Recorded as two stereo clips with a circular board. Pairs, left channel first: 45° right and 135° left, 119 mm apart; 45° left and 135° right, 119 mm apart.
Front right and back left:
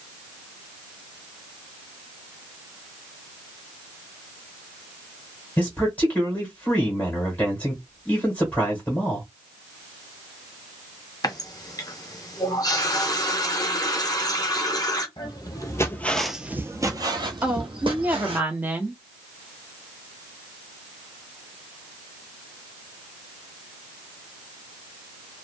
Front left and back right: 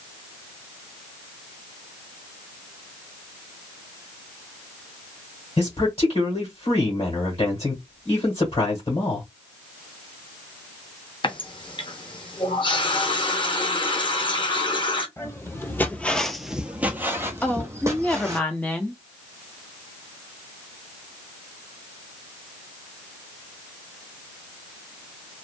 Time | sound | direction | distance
5.6 | a man speaking | 25° left | 1.5 m
11.2 | a running tap | 5° left | 0.6 m
15.2 | footsteps | 10° right | 0.8 m
17.4 | a woman speaking | 95° left | 0.7 m